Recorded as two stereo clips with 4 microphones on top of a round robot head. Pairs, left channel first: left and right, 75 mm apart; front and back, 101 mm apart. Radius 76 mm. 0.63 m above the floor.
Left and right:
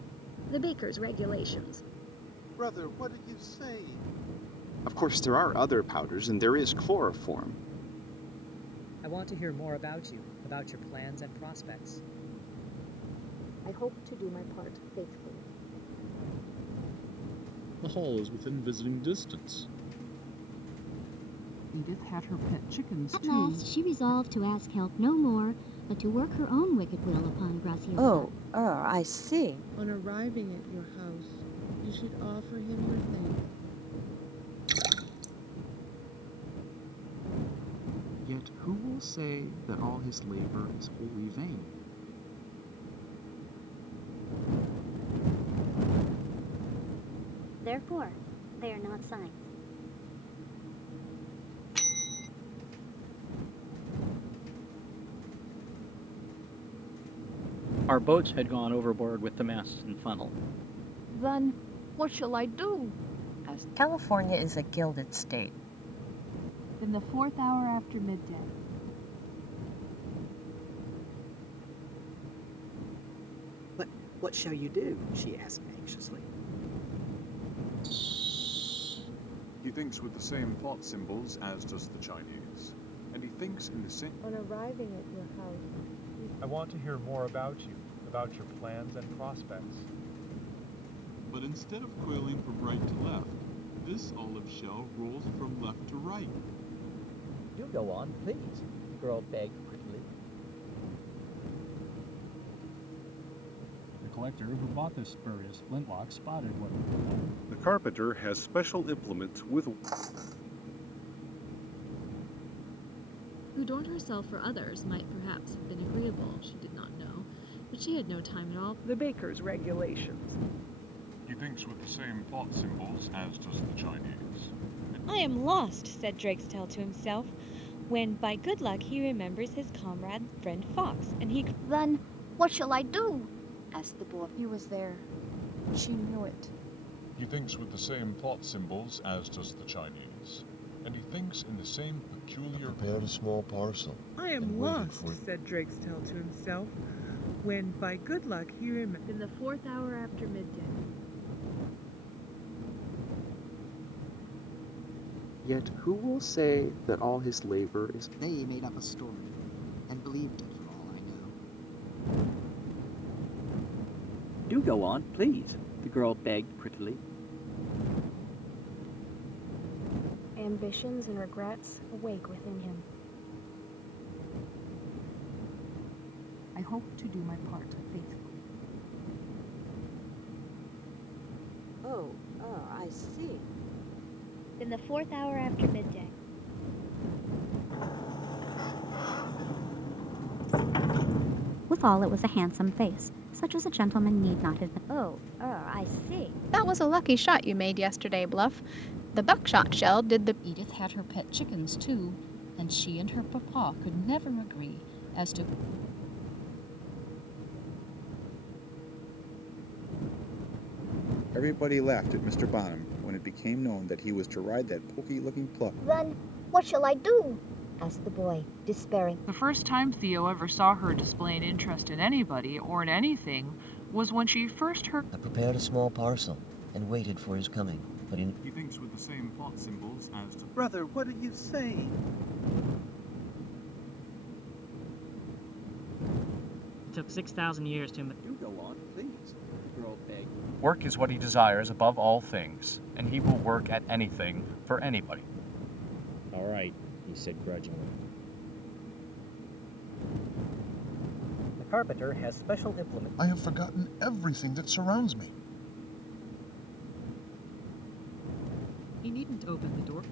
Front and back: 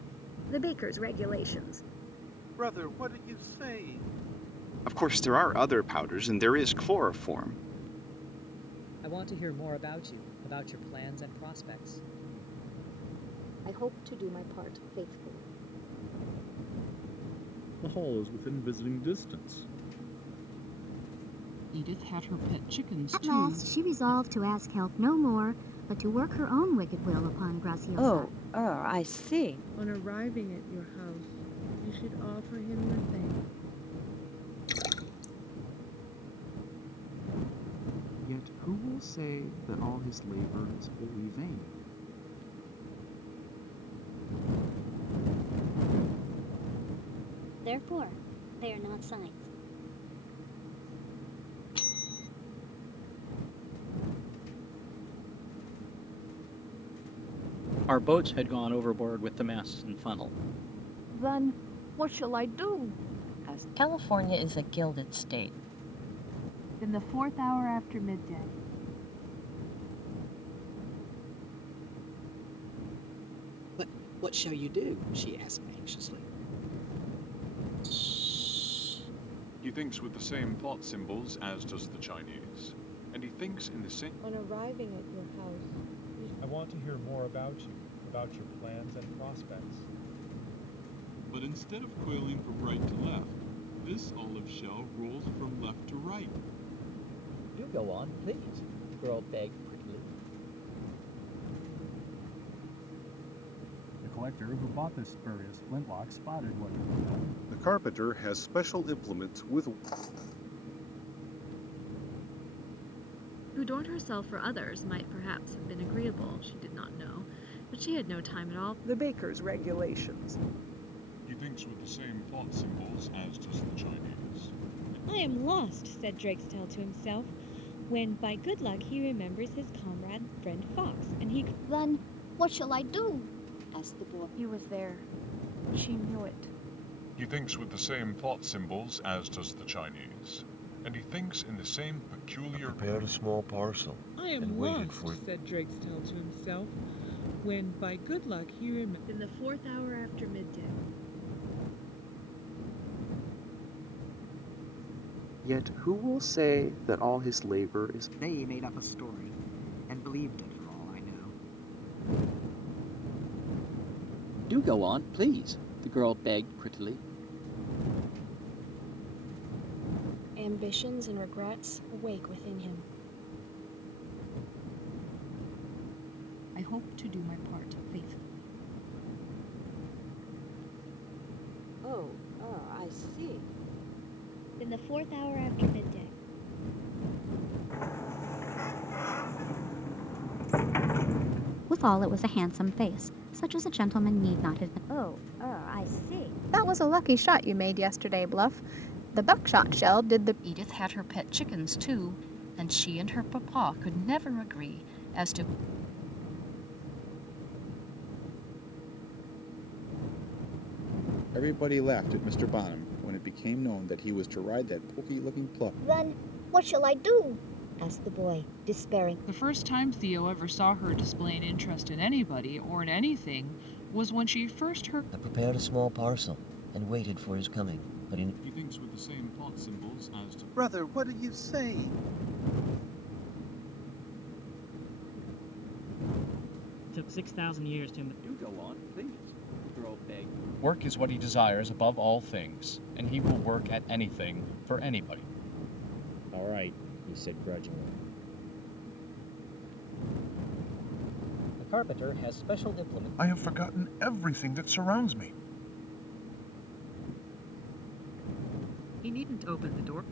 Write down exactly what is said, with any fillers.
The Baker's regulations. Brother, what are you saying? Of course, there are other powders, and there is chloroform. I want to hear more about you, about your plans and prospects. I hope to do my part faithfully. The hall is within visiting distance. Edith had her pet chickens, At too. At last, she resolved to ask help no more, but to work her own wicked will upon Graciosa. Oh, oh, I see. On arriving at your house, you should offer him your thanks. Yet who will say that all his labor is wholly vain? Therefore, they are not signs. Our boats had gone overboard with the masts and funnel. Then, what shall I do? California is a gilded state. In the fourth hour after midday. But what shall you do? She asked anxiously. He thinks with the same thought symbols as does the Chinese. And he thinks in the same... On arriving at your house... I want to hear more about you, about your plans and prospects. But instead of coiling from right to left, this olive shell rolls from left to right. Do go on, please, the girl begged prettily. The collector who bought this spurious flintlock spotted what he was doing. The carpenter has special implements with... Who adorned herself for others might perhaps have been agreeable, she did not know, but she had no time at all. The Baker's regulations. He thinks with the same thought symbols as does the Chinese. I am lost, said Drakestail to himself, when by good luck he remembers his comrade, friend Fox, and he... Then, what shall I do? asked the boy. He was there. She knew it. He thinks with the same thought symbols as does the Chinese. And he thinks in the same peculiar... I prepared a small parcel. I am lost, for... said Drakestail to himself, when by good luck he remembered... In the fourth hour after midday. Yet who will say that all his labor is... They made up a story, and believed it for all I know. Do go on, please, the girl begged prettily. Ambitions and regrets awake within him. I hope to do my part faithfully. Oh, oh, I see. In the fourth hour after midday. Withal, it was a handsome face, such as a gentleman need not have been. Oh, oh, I see. That was a lucky shot you made yesterday, Bluff. The buckshot shell did the... Edith had her pet chickens, too, and she and her papa could never agree as to... Everybody laughed at Mister Bonham when it became known that he was to ride that pokey-looking pluck. Then, what shall I do? asked the boy, despairing. The first time Theo ever saw her displaying interest in anybody or in anything was when she first heard... I prepared a small parcel and waited for his coming. But in... He thinks with the same thought symbols as to... Brother, what are you saying? It took six thousand years to... You go on, please, the girl begged. Work is what he desires above all things, and he will work at anything for anybody. All right, he said grudgingly. The carpenter has special implements... I have forgotten everything that surrounds me. He needn't open the door.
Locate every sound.
0.5 s a woman speaking: 65° left
2.6 s a man speaking: 115° left
4.9 s a man speaking: 85° left
9.0 s a man speaking: 50° left
13.7 s a woman speaking: 140° left
17.8 s a man speaking: 70° right
21.7 s a woman speaking: 155° left
23.1 s a woman speaking: 120° left
28.0 s a woman speaking: 80° right
29.7 s a woman speaking: 80° right
34.7 s a splash: 60° right
38.2 s a woman speaking: 65° right
47.6 s a woman speaking: 160° right
51.8 s a bell: straight ahead
57.9 s a man speaking: 100° right
61.1 s a woman speaking: 135° right
63.8 s a woman speaking: 45° left
66.8 s a woman speaking: 95° right
73.8 s a man speaking: 150° right
77.8 s a bird: 140° right
79.6 s a man speaking: 80° left
84.2 s a woman speaking: 155° left
86.4 s a man speaking: 20° right
91.3 s a man speaking: 135° right
97.6 s a man speaking: 140° right
104.0 s a man speaking: 110° right
107.5 s a man speaking: 45° left
109.8 s a drawer: 55° right
113.6 s a woman speaking: 80° left
118.8 s a woman speaking: 140° left
121.3 s a man speaking: 25° right
125.1 s a woman speaking: straight ahead
131.6 s a woman speaking: 20° right
134.4 s a woman speaking: 110° right
137.2 s a man speaking: 100° left
142.5 s a man speaking: 110° left
144.2 s a woman speaking: 35° left
149.1 s a woman speaking: 170° right
155.4 s a woman speaking: 130° left
158.2 s a man speaking: 75° left
164.5 s a man speaking: 150° left
170.4 s a woman speaking: 160° left
176.6 s a woman speaking: 155° right
181.8 s a woman speaking: 130° right
184.6 s a woman speaking: 20° left
187.7 s a sliding door: 65° left
191.7 s a woman speaking: 70° right
194.9 s a woman speaking: 45° right
196.5 s a woman speaking: straight behind
200.4 s a woman speaking: 100° left
211.3 s a man speaking: 50° left
215.8 s a woman speaking: straight behind
219.3 s a woman speaking: 25° right
225.1 s a man speaking: 130° right
228.4 s a man speaking: 35° left
230.6 s a man speaking: 135° left
236.9 s a man speaking: 5° left
238.2 s a man speaking: 110° right
240.6 s a man speaking: 30° right
246.3 s a man speaking: 125° right
251.6 s a man speaking: 35° left
253.2 s a man speaking: 70° left
259.0 s a man speaking: 105° left